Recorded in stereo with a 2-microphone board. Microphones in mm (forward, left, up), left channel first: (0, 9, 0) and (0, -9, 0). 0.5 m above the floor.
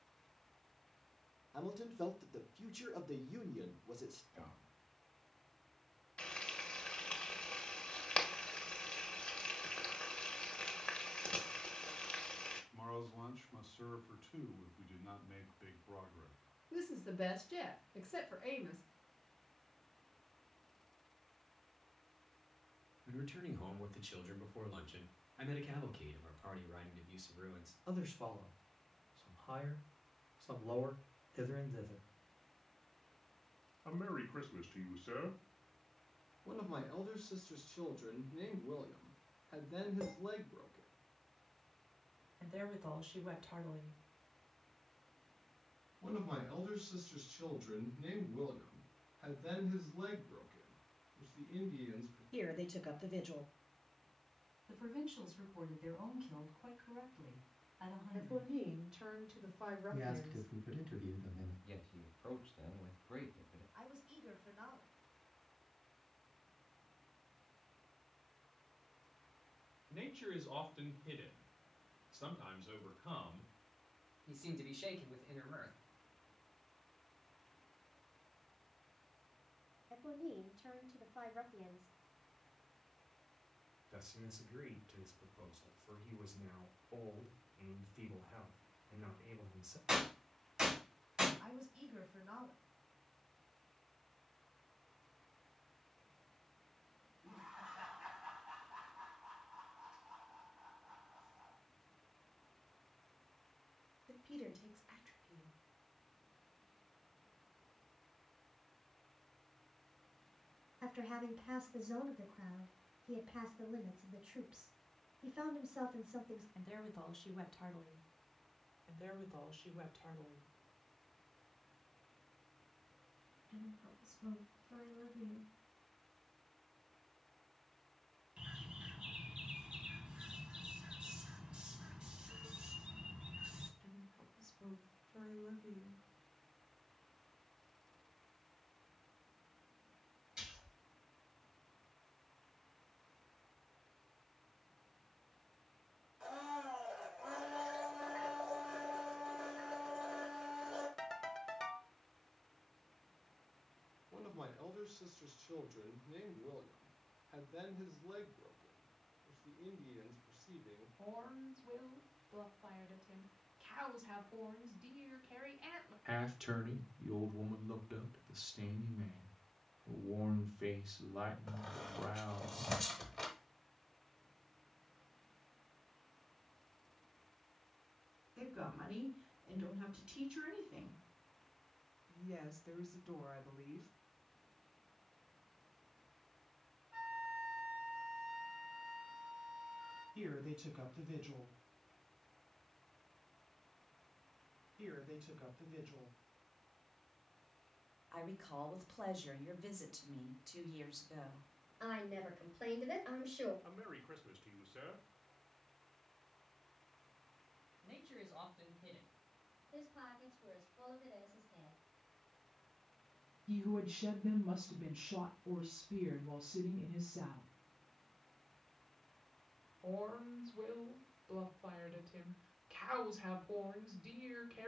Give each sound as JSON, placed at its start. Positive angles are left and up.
{"t": 1.5, "sound": "a man speaking", "side_deg": -15, "distance_m": 0.7}
{"t": 4.3, "sound": "a man speaking", "side_deg": -5, "distance_m": 0.8}
{"t": 6.2, "sound": "frying", "side_deg": 75, "distance_m": 0.7}
{"t": 12.7, "sound": "a man speaking", "side_deg": 10, "distance_m": 1.0}
{"t": 16.7, "sound": "a woman speaking", "side_deg": 20, "distance_m": 0.8}
{"t": 23.1, "sound": "a man speaking", "side_deg": 0, "distance_m": 1.1}
{"t": 27.9, "sound": "a man speaking", "side_deg": 15, "distance_m": 1.1}
{"t": 33.9, "sound": "a man speaking", "side_deg": 35, "distance_m": 0.7}
{"t": 36.5, "sound": "a man speaking", "side_deg": 25, "distance_m": 1.1}
{"t": 40.0, "sound": "a clink", "side_deg": -50, "distance_m": 1.4}
{"t": 42.4, "sound": "a woman speaking", "side_deg": -40, "distance_m": 1.9}
{"t": 46.0, "sound": "a man speaking", "side_deg": -25, "distance_m": 2.5}
{"t": 52.3, "sound": "a man speaking", "side_deg": 10, "distance_m": 0.8}
{"t": 54.7, "sound": "a woman speaking", "side_deg": -45, "distance_m": 3.5}
{"t": 58.1, "sound": "a woman speaking", "side_deg": -25, "distance_m": 1.6}
{"t": 59.9, "sound": "a man speaking", "side_deg": -45, "distance_m": 2.5}
{"t": 61.6, "sound": "a man speaking", "side_deg": 50, "distance_m": 1.1}
{"t": 63.7, "sound": "a woman speaking", "side_deg": -55, "distance_m": 1.5}
{"t": 69.9, "sound": "a man speaking", "side_deg": -20, "distance_m": 1.5}
{"t": 74.3, "sound": "a man speaking", "side_deg": -15, "distance_m": 2.0}
{"t": 79.9, "sound": "a woman speaking", "side_deg": -15, "distance_m": 0.7}
{"t": 83.9, "sound": "a man speaking", "side_deg": -25, "distance_m": 1.6}
{"t": 89.9, "sound": "a gunshot", "side_deg": -35, "distance_m": 2.0}
{"t": 91.4, "sound": "a woman speaking", "side_deg": -40, "distance_m": 2.5}
{"t": 97.2, "sound": "laughter", "side_deg": -45, "distance_m": 3.5}
{"t": 104.1, "sound": "a woman speaking", "side_deg": -15, "distance_m": 0.8}
{"t": 110.8, "sound": "a woman speaking", "side_deg": -60, "distance_m": 1.9}
{"t": 116.5, "sound": "a woman speaking", "side_deg": 25, "distance_m": 0.7}
{"t": 118.9, "sound": "a woman speaking", "side_deg": 20, "distance_m": 1.0}
{"t": 123.5, "sound": "a woman speaking", "side_deg": -55, "distance_m": 3.0}
{"t": 128.4, "sound": "a bird", "side_deg": -70, "distance_m": 0.7}
{"t": 133.8, "sound": "a woman speaking", "side_deg": 25, "distance_m": 1.1}
{"t": 140.4, "sound": "a splash", "side_deg": -30, "distance_m": 3.5}
{"t": 146.2, "sound": "a blender", "side_deg": -40, "distance_m": 2.5}
{"t": 151.0, "sound": "a ringtone", "side_deg": 20, "distance_m": 0.8}
{"t": 154.1, "sound": "a man speaking", "side_deg": -20, "distance_m": 0.7}
{"t": 161.0, "sound": "a woman speaking", "side_deg": -50, "distance_m": 1.4}
{"t": 166.1, "sound": "a man speaking", "side_deg": -15, "distance_m": 0.9}
{"t": 171.5, "sound": "a squeak", "side_deg": 10, "distance_m": 0.9}
{"t": 178.4, "sound": "a woman speaking", "side_deg": -50, "distance_m": 3.5}
{"t": 182.1, "sound": "a woman speaking", "side_deg": 15, "distance_m": 0.9}
{"t": 186.9, "sound": "a flute", "side_deg": -35, "distance_m": 3.5}
{"t": 190.2, "sound": "a man speaking", "side_deg": -40, "distance_m": 2.5}
{"t": 194.8, "sound": "a man speaking", "side_deg": -50, "distance_m": 2.0}
{"t": 198.1, "sound": "a woman speaking", "side_deg": -10, "distance_m": 0.9}
{"t": 201.8, "sound": "a woman speaking", "side_deg": -20, "distance_m": 1.6}
{"t": 203.6, "sound": "a man speaking", "side_deg": -40, "distance_m": 0.9}
{"t": 207.8, "sound": "a man speaking", "side_deg": -45, "distance_m": 2.5}
{"t": 209.7, "sound": "a woman speaking", "side_deg": -15, "distance_m": 1.8}
{"t": 213.5, "sound": "a woman speaking", "side_deg": -60, "distance_m": 2.5}
{"t": 219.8, "sound": "a woman speaking", "side_deg": -40, "distance_m": 1.5}